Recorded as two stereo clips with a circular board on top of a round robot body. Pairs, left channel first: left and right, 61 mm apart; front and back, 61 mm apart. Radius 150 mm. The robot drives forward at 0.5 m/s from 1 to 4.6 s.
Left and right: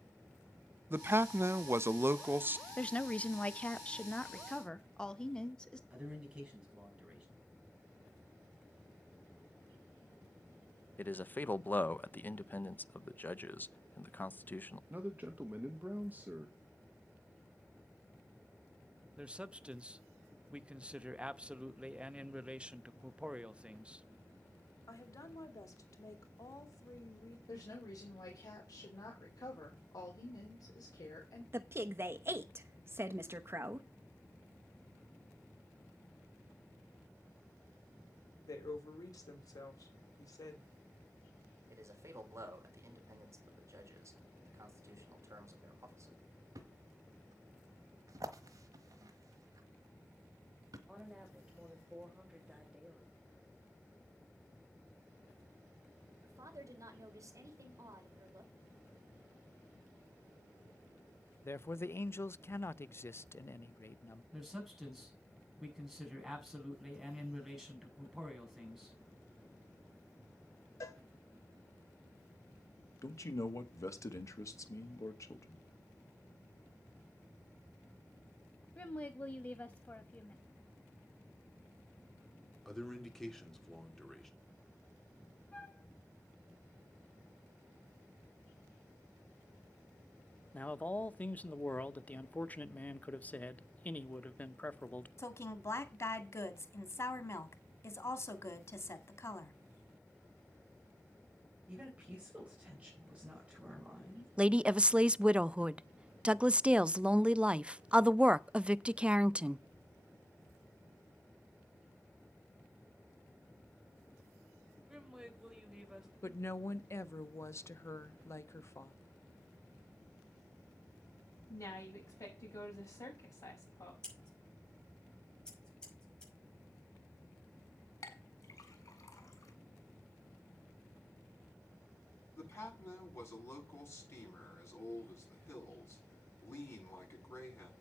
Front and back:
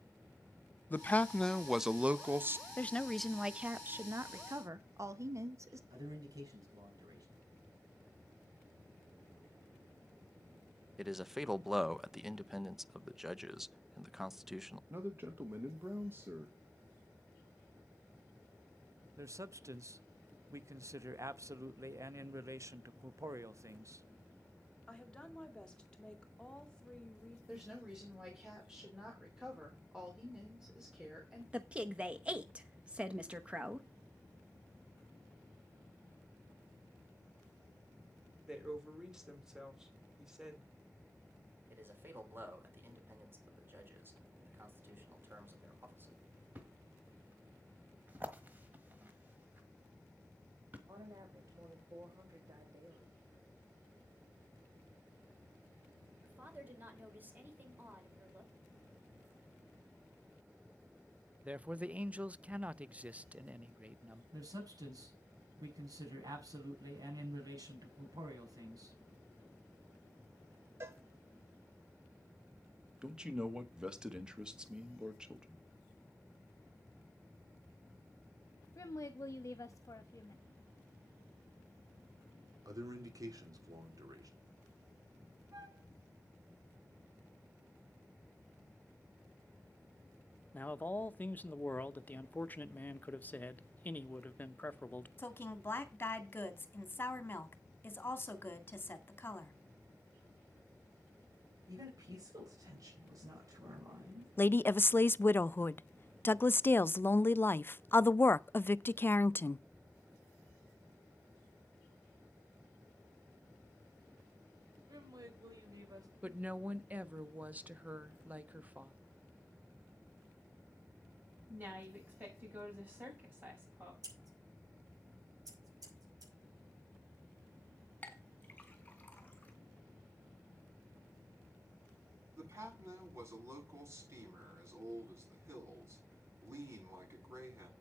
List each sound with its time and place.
0.9 s a man speaking: 50° right, 0.7 m; by 2.7 s 140° right, 0.8 m
2.8 s a woman speaking: 35° left, 0.7 m; by 5.8 s 165° left, 0.9 m
5.9 s a man speaking: 165° right, 5.5 m
11.0 s a man speaking: 100° left, 0.6 m
14.9 s a man speaking: 140° right, 1.4 m
19.2 s a man speaking: 160° right, 0.9 m
24.9 s a woman speaking: 75° left, 2.5 m
27.5 s a woman speaking: 105° left, 3.5 m
31.5 s a woman speaking: 115° right, 1.1 m
38.4 s a woman speaking: 100° left, 3.5 m
41.7 s a man speaking: 125° right, 3 m
46.5 s a thud: 115° right, 1.1 m
50.9 s a woman speaking: 165° right, 2.5 m
56.2 s a woman speaking: 120° right, 3 m
61.4 s a man speaking: 120° left, 0.6 m
64.3 s a man speaking: 175° right, 6.5 m
70.8 s a cowbell: 130° left, 0.6 m
73.0 s a man speaking: 105° left, 1.9 m
78.8 s a woman speaking: 30° left, 1.2 m
82.7 s a man speaking: 175° left, 2.5 m
85.5 s a flute: 155° left, 3.5 m
90.5 s a man speaking: 45° left, 1.0 m
95.2 s a woman speaking: 55° left, 2 m
101.7 s a woman speaking: 160° right, 4 m
104.4 s a woman speaking: 30° right, 0.5 m
114.9 s a woman speaking: 170° right, 3.5 m
116.2 s a woman speaking: 120° left, 1.2 m
121.5 s a woman speaking: 125° left, 5 m
124.0 s scissors: 170° left, 6 m
128.0 s a clink: 65° left, 4 m
132.3 s a man speaking: 140° left, 7.5 m